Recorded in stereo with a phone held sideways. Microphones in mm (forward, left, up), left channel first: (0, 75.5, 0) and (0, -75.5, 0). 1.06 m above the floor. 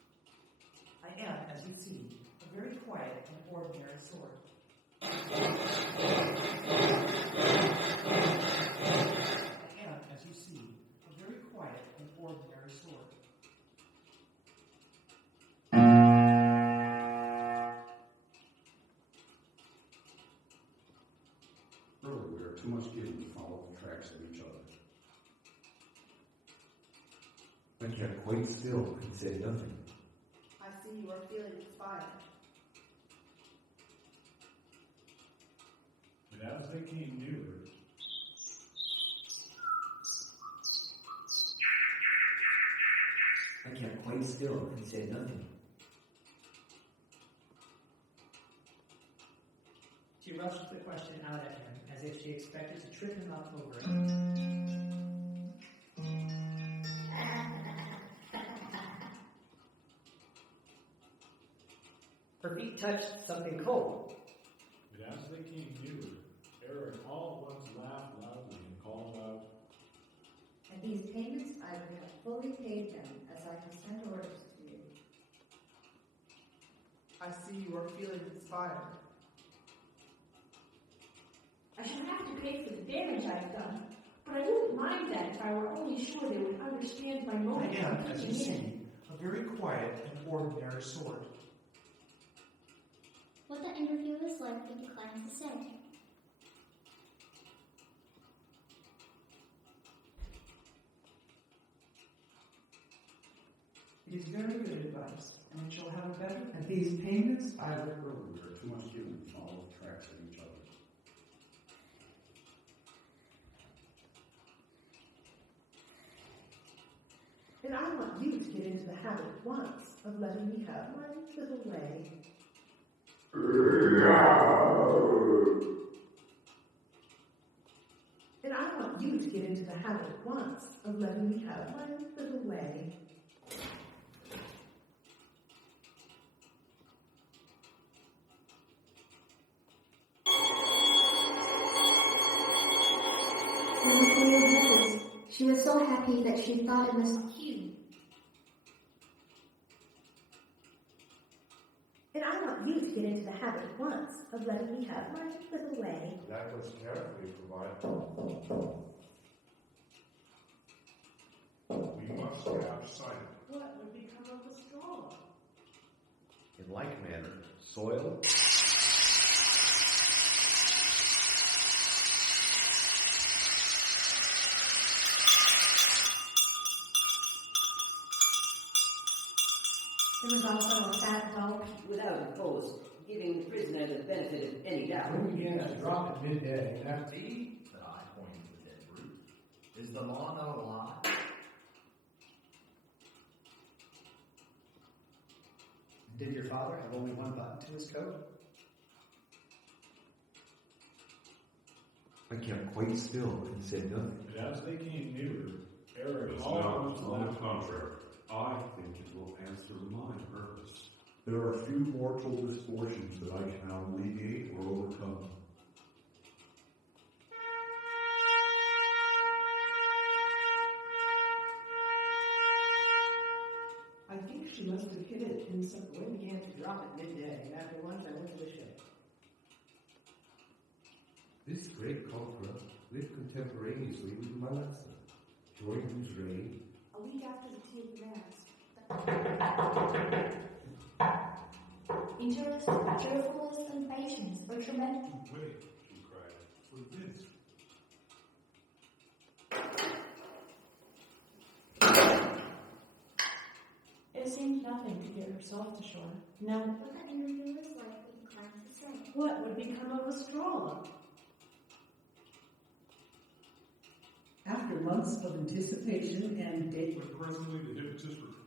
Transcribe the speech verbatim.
I am, as you see, a very quiet and ordinary sort. I am, as you see, a very quiet and ordinary sort. Really, we are too much given to follow the tracks of each other. I kept quite still and said nothing. I see you are feeling inspired. But as they came nearer, I kept quite still and said nothing. She rushed the question out at him as if she expected to trip him up over it. Her feet touched something cold. But as they came nearer, Aaron all at once laughed loudly and called out, "And these payments I have fully paid them as I have sent orders to you." I see you are feeling inspired. I shall have to pay for the damage I've done, but I wouldn't mind that if I were only sure they would understand my motive. I am, as you see, a very quiet and ordinary sort. What the interview is like, he declines to say. It is very good advice, and it shall have a better. At these payments, I will early. We are too much given to follow the tracks of each other. And I want you to get into the habit once of letting me have my little way. And I want you to get into the habit once of letting me have my little way. She was so happy that she thought it was cute. And I want you to get into the habit once of letting me have my little way. That was carefully provided. We must get out of sight. What would become of the straw? In like manner, soil There was also a fat dog. Without, of course, giving the prisoner the benefit of any doubt. We began to drop at midday. After See, said I, pointing to the dead brute. Is the law no lie? Did your father have only one button to his coat? I kept quite still and said nothing. But as they came nearer, Eric all on the contrary. I think it will answer my purpose. There are few mortal misfortunes that I can alleviate or overcome. I think she must have hit it in some way. We began to drop at midday, and after lunch I went to the ship. This great conqueror lived contemporaneously with my master, during whose reign a week after the tea of the mass, interest, cheerfulness, and patience were tremendous. Wait, she cried, for this. It seemed nothing to get herself to shore. No. What the interview was like, we declined to say. What would become of a straw? After months of anticipation and date, but presently the hypnotist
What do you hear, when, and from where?
1.0 s a man speaking: 15° right (ahead or behind), 0.8 m; by 4.4 s 70° left (ahead or behind), 1.5 m
5.0 s breathing: 40° right (ahead or behind), 0.9 m
9.6 s a man speaking: 65° left (ahead or behind), 1.9 m
15.7 s a piano: 70° right (ahead or behind), 1.6 m
22.0 s a man speaking: 70° right (ahead or behind), 1.4 m
27.8 s a man speaking: 40° right (ahead or behind), 0.6 m
30.6 s a woman speaking: 25° right (ahead or behind), 0.6 m
36.3 s a man speaking: 15° right (ahead or behind), 0.8 m
38.0 s a bird: 40° right (ahead or behind), 1.7 m
43.6 s a man speaking: 50° left (ahead or behind), 1.3 m
50.2 s a man speaking: 65° left (ahead or behind), 1.6 m
53.8 s a guitar: 65° left (ahead or behind), 1.1 m
57.1 s laughter: 65° right (ahead or behind), 1.0 m
62.4 s a man speaking: 10° left (ahead or behind), 0.6 m
64.9 s a man speaking: 35° left (ahead or behind), 0.7 m
70.7 s a woman speaking: 25° right (ahead or behind), 1.3 m
77.2 s a woman speaking: centre (ahead or behind), 0.9 m
81.8 s a woman speaking: centre (ahead or behind), 1.1 m
87.5 s a man speaking: 5° left (ahead or behind), 0.8 m
93.5 s a woman speaking: 35° right (ahead or behind), 0.6 m
100.2 s a whoosh: 25° right (ahead or behind), 2.0 m
104.1 s a woman speaking: 70° left (ahead or behind), 1.0 m
106.5 s a woman speaking: 55° right (ahead or behind), 0.7 m
108.0 s a man speaking: 70° left (ahead or behind), 0.9 m
111.7 s whispering: 70° left (ahead or behind), 1.4 m
117.6 s a woman speaking: 15° right (ahead or behind), 0.9 m
123.3 s a scream: 30° right (ahead or behind), 2.0 m
128.4 s a woman speaking: 15° left (ahead or behind), 1.0 m
133.4 s a rattle: centre (ahead or behind), 1.1 m
140.3 s a violin: 35° left (ahead or behind), 0.6 m
143.8 s a woman speaking: 75° left (ahead or behind), 1.0 m
147.3 s a woman speaking: 5° left (ahead or behind), 0.8 m
152.1 s a woman speaking: 15° right (ahead or behind), 0.9 m
156.2 s a man speaking: 20° left (ahead or behind), 0.6 m
157.8 s knocking: 55° right (ahead or behind), 1.3 m
161.9 s a man speaking: 60° left (ahead or behind), 0.6 m
163.5 s a woman speaking: 40° left (ahead or behind), 1.0 m
166.6 s a man speaking: 5° left (ahead or behind), 0.5 m
168.2 s frying: 85° right, 1.0 m
175.1 s a bell: 5° right (ahead or behind), 0.6 m
180.2 s a woman speaking: 75° left (ahead or behind), 1.5 m
181.8 s a man speaking: 50° left (ahead or behind), 0.5 m
185.0 s a man speaking: 30° right (ahead or behind), 1.9 m
187.1 s a man speaking: 75° right (ahead or behind), 1.0 m
191.0 s a clap: 35° left (ahead or behind), 0.7 m
196.1 s a man speaking: 70° left (ahead or behind), 0.7 m
202.3 s a man speaking: 10° right (ahead or behind), 0.5 m
204.2 s a man speaking: 10° right (ahead or behind), 1.4 m
206.2 s a man speaking: 25° right (ahead or behind), 1.3 m
211.3 s a man speaking: 15° left (ahead or behind), 0.9 m
217.3 s a trumpet: 55° right (ahead or behind), 1.6 m
224.1 s a woman speaking: 25° right (ahead or behind), 2.0 m
225.9 s a man speaking: 55° left (ahead or behind), 1.3 m
231.4 s a man speaking: 80° left, 1.6 m
236.9 s a woman speaking: 20° right (ahead or behind), 0.7 m
238.9 s knocking: 45° left (ahead or behind), 0.8 m
242.2 s a woman speaking: 10° left (ahead or behind), 1.1 m
245.0 s a man speaking: 20° right (ahead or behind), 1.6 m
249.5 s a door slam: 75° right (ahead or behind), 0.7 m
254.1 s a woman speaking: 50° right (ahead or behind), 0.9 m
256.8 s a woman speaking: 75° right (ahead or behind), 0.7 m
259.1 s a woman speaking: 55° left (ahead or behind), 1.5 m
264.4 s a woman speaking: 85° right, 1.0 m
266.9 s a man speaking: 40° left (ahead or behind), 0.8 m